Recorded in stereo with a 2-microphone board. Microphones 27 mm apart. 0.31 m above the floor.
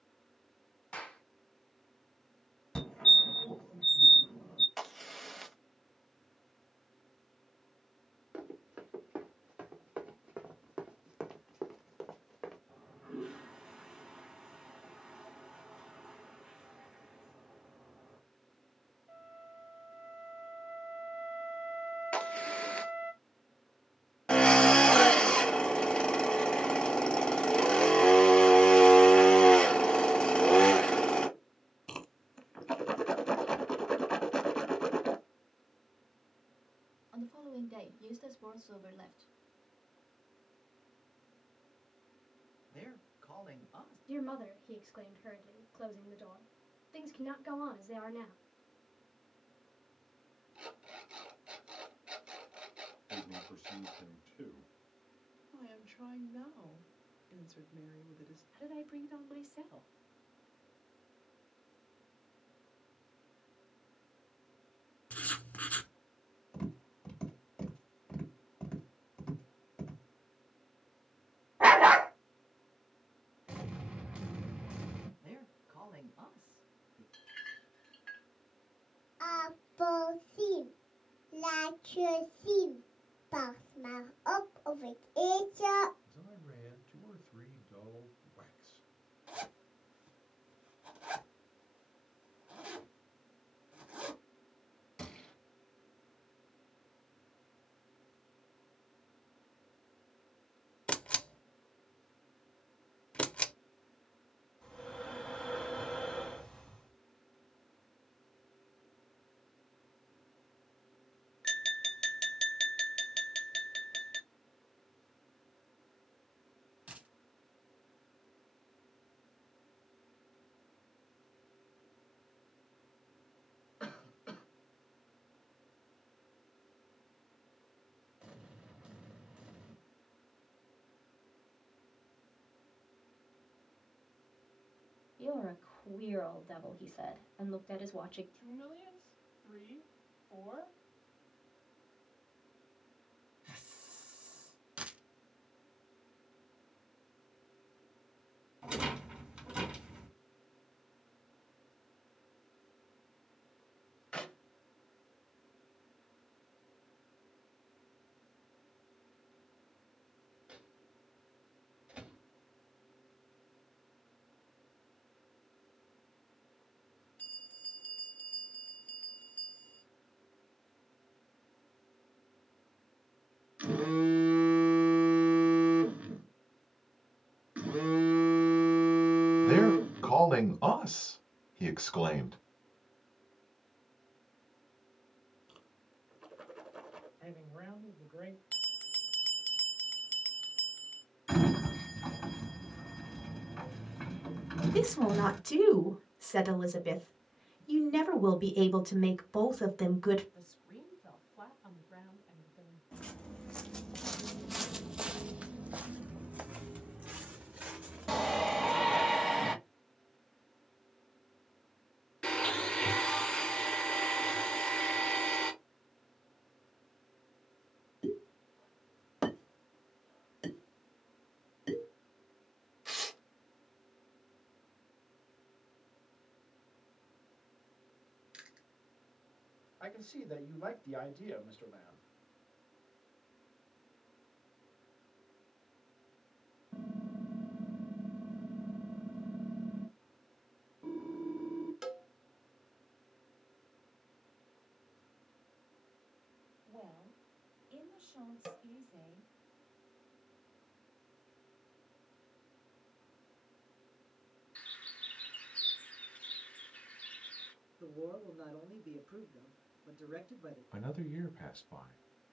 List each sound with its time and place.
0.9 s a clap: 55° left (ahead or behind), 2 m
2.8 s a fire alarm: 35° left (ahead or behind), 2.5 m
4.8 s a crack: 5° left (ahead or behind), 0.7 m
8.3 s running footsteps: 75° right (ahead or behind), 1.8 m; by 12.6 s 10° left (ahead or behind), 1.2 m
12.7 s a toilet flushing: 25° right (ahead or behind), 1.7 m
19.1 s a flute: 75° right (ahead or behind), 1.8 m
22.1 s a crack: 55° left (ahead or behind), 0.8 m
24.3 s a drill: 40° left (ahead or behind), 2 m
31.9 s a whoosh: 20° left (ahead or behind), 0.6 m
37.1 s a woman speaking: 35° right (ahead or behind), 1.3 m
42.7 s a man speaking: 35° left (ahead or behind), 1.5 m
44.1 s a woman speaking: centre (ahead or behind), 1.1 m
50.5 s an alarm clock: 45° right (ahead or behind), 2.5 m
53.1 s a man speaking: 5° left (ahead or behind), 1.0 m
55.5 s a woman speaking: 15° right (ahead or behind), 1.0 m
58.5 s a woman speaking: 20° right (ahead or behind), 1.0 m
65.1 s writing: 85° left, 0.6 m
66.5 s tapping: 35° left (ahead or behind), 2 m
71.6 s a dog barking: 60° right (ahead or behind), 0.9 m
73.5 s an explosion: 55° right (ahead or behind), 3 m
75.2 s a man speaking: 45° right (ahead or behind), 1.6 m
77.1 s a clink: 30° left (ahead or behind), 1.4 m
79.2 s singing: 50° left (ahead or behind), 1.0 m
86.0 s a man speaking: 30° left (ahead or behind), 1.1 m
89.3 s a zipper: 55° right (ahead or behind), 1.6 m
95.0 s a gunshot: 20° left (ahead or behind), 1.7 m
100.9 s a camera shutter: 45° left (ahead or behind), 0.5 m
104.6 s breathing: 25° left (ahead or behind), 2.0 m
111.4 s tapping: 30° left (ahead or behind), 0.8 m
116.9 s a dropped coin: 70° right (ahead or behind), 2.5 m
123.8 s a cough: 25° left (ahead or behind), 1.5 m
128.2 s an explosion: 40° right (ahead or behind), 1.7 m
135.2 s a woman speaking: 45° left (ahead or behind), 1.8 m
138.3 s a woman speaking: 25° left (ahead or behind), 1.7 m
143.4 s a hiss: 60° right (ahead or behind), 2 m
144.8 s a dropped coin: 55° right (ahead or behind), 0.5 m
148.6 s a rattle: 45° right (ahead or behind), 3 m
154.1 s a clap: 40° left (ahead or behind), 1.3 m
160.5 s a microwave: 40° right (ahead or behind), 1.0 m
167.2 s a bell: 65° left (ahead or behind), 1.0 m
173.6 s a phone buzzing: 75° right (ahead or behind), 0.7 m
179.4 s a man speaking: 45° left (ahead or behind), 1.5 m
185.5 s a whoosh: 30° right (ahead or behind), 0.8 m
187.2 s a man speaking: 25° right (ahead or behind), 1.4 m
188.5 s a bell: 70° left (ahead or behind), 0.7 m
191.3 s a sliding door: centre (ahead or behind), 0.7 m
194.7 s a woman speaking: 5° left (ahead or behind), 1.4 m
200.3 s a woman speaking: 20° left (ahead or behind), 1.8 m
202.9 s footsteps: 45° left (ahead or behind), 1.2 m; by 209.1 s 75° right (ahead or behind), 2.5 m
208.1 s a shout: 5° left (ahead or behind), 1.0 m
212.2 s a blender: 40° left (ahead or behind), 2.0 m
218.0 s a pop: 5° left (ahead or behind), 1.3 m
222.8 s tearing paper: 5° right (ahead or behind), 0.6 m
228.3 s chewing: 35° right (ahead or behind), 0.9 m
229.8 s a man speaking: 40° left (ahead or behind), 1.7 m
236.7 s typing on a keyboard: 65° right (ahead or behind), 1.2 m
241.8 s a cowbell: 15° right (ahead or behind), 0.6 m
246.7 s a woman speaking: 45° right (ahead or behind), 1.9 m
248.4 s a snare drum: 10° right (ahead or behind), 0.7 m
254.6 s a bird: 60° left (ahead or behind), 0.8 m
257.8 s a man speaking: 45° right (ahead or behind), 2.5 m
260.7 s a man speaking: 50° left (ahead or behind), 1.2 m